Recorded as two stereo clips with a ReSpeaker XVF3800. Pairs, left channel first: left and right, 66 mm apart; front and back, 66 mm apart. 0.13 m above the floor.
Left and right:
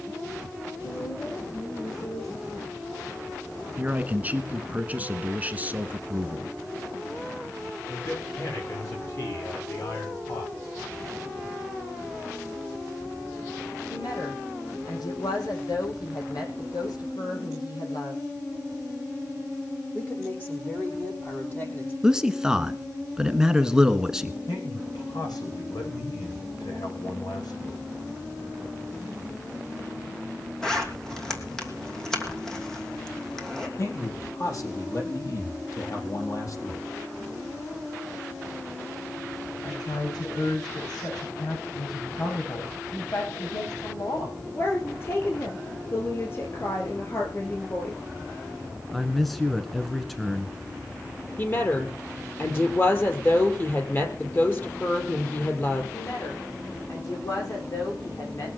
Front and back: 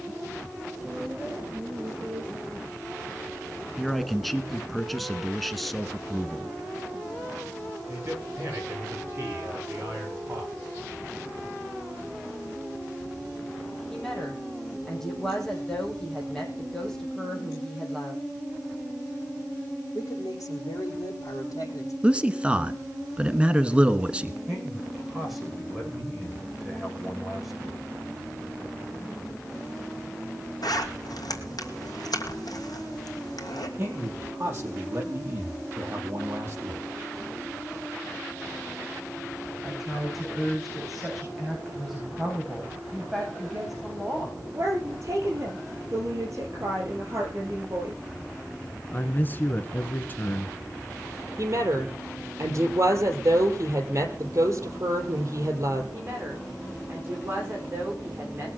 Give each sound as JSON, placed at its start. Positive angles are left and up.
{"t": 0.8, "sound": "a woman speaking", "azimuth_deg": 100, "distance_m": 5.5}
{"t": 3.8, "sound": "a man speaking", "azimuth_deg": -85, "distance_m": 1.1}
{"t": 7.9, "sound": "a man speaking", "azimuth_deg": 130, "distance_m": 8.5}
{"t": 13.9, "sound": "a woman speaking", "azimuth_deg": 85, "distance_m": 7.0}
{"t": 19.9, "sound": "a woman speaking", "azimuth_deg": 30, "distance_m": 6.0}
{"t": 22.0, "sound": "a man speaking", "azimuth_deg": -145, "distance_m": 1.2}
{"t": 24.5, "sound": "a man speaking", "azimuth_deg": 95, "distance_m": 9.0}
{"t": 30.6, "sound": "a zipper", "azimuth_deg": 10, "distance_m": 2.5}
{"t": 33.8, "sound": "a man speaking", "azimuth_deg": 125, "distance_m": 4.0}
{"t": 39.6, "sound": "a woman speaking", "azimuth_deg": 95, "distance_m": 9.0}
{"t": 44.5, "sound": "a woman speaking", "azimuth_deg": 140, "distance_m": 10.0}
{"t": 48.9, "sound": "a man speaking", "azimuth_deg": 0, "distance_m": 1.3}
{"t": 51.4, "sound": "a woman speaking", "azimuth_deg": 145, "distance_m": 3.0}
{"t": 55.9, "sound": "a woman speaking", "azimuth_deg": 125, "distance_m": 10.0}